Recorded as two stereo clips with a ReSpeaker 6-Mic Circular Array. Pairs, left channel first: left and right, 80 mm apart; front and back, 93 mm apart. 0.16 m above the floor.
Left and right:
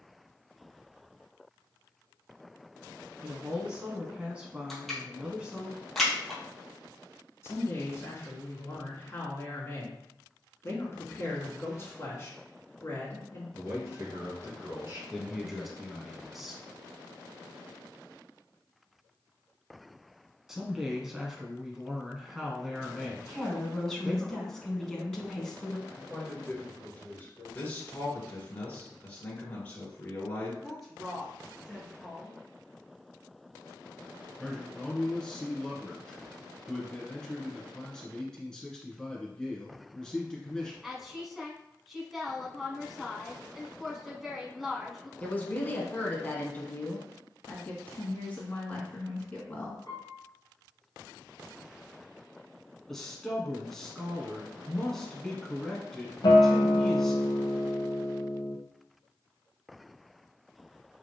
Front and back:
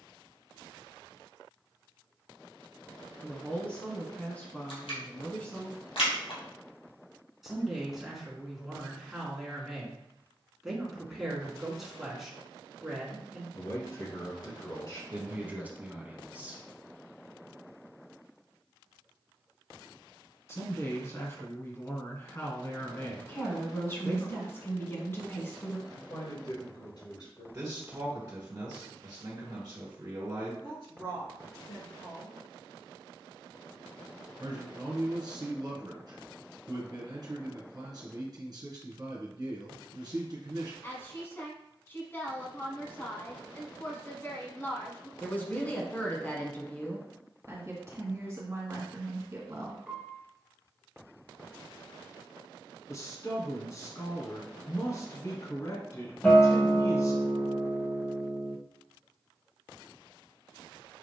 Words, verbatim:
The whole summer passed by, and another summer. Some days after we learned how they are made, they are prepared with goat's flesh, bread, and the white figure of the girl. Then we address the audience. Some days after we learn how they are made, Carol rose from his desk and began to pace the room. I find it difficult to express this talkativeness, as Lincoln himself realized. That's wrong, said Paul. Sergeant Romulus C. Loveridge, who had been entered in the class of eighteen sixty-five at Yale, received a commission. As she sank, she fell upon her side and forced a very large... There was really a third at that interview. I'd give ten years of my life for him to get well. The stubborn scholar must be corrected until he is...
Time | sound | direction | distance
3.2 | a woman speaking | 45° right | 1.1 m
4.7 | crushing | straight ahead | 2 m
7.4 | a man speaking | 95° left | 1.9 m
13.5 | a man speaking | 45° right | 2.5 m
15.1 | a man speaking | 170° right | 1.1 m
20.5 | a man speaking | 10° right | 1.1 m
23.3 | a woman speaking | 10° left | 1.5 m
25.9 | a man speaking | 25° left | 2.5 m
27.5 | a man speaking | 140° left | 1.6 m
30.6 | a woman speaking | straight ahead | 2.5 m
34.4 | a man speaking | 165° left | 1.6 m
40.8 | a woman speaking | 5° right | 1.2 m
45.2 | a woman speaking | 50° left | 1.1 m
47.5 | a woman speaking | 150° left | 1.9 m
49.9 | a piano | 100° left | 1.6 m
52.9 | a man speaking | 5° left | 1.2 m
56.2 | a guitar | 75° left | 1.5 m